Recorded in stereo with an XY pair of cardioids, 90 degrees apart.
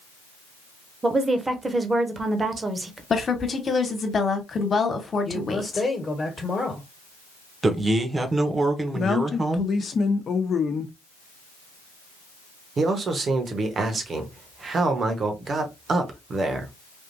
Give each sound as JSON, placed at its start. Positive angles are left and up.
{"t": 1.0, "sound": "a woman speaking", "azimuth_deg": -30, "distance_m": 1.1}
{"t": 3.1, "sound": "a woman speaking", "azimuth_deg": 40, "distance_m": 1.3}
{"t": 5.2, "sound": "a man speaking", "azimuth_deg": 30, "distance_m": 1.3}
{"t": 7.6, "sound": "a man speaking", "azimuth_deg": -35, "distance_m": 1.0}
{"t": 8.9, "sound": "a woman speaking", "azimuth_deg": 50, "distance_m": 0.8}
{"t": 12.8, "sound": "a man speaking", "azimuth_deg": -50, "distance_m": 1.1}